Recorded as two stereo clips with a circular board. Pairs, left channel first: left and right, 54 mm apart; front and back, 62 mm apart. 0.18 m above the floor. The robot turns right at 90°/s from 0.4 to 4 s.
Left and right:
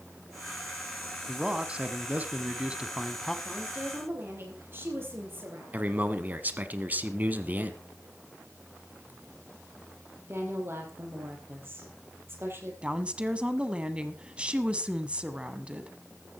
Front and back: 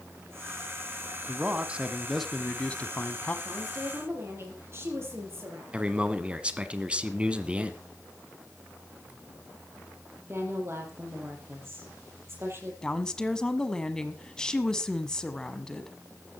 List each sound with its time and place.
1.3 s a man speaking: 170° right, 1.1 m; by 3.4 s 15° left, 1.1 m
3.5 s a woman speaking: 175° left, 5.5 m; by 5.6 s 135° right, 5.5 m
5.7 s a man speaking: 120° right, 1.2 m
10.3 s a woman speaking: 130° right, 5 m
12.8 s a woman speaking: 60° right, 1.2 m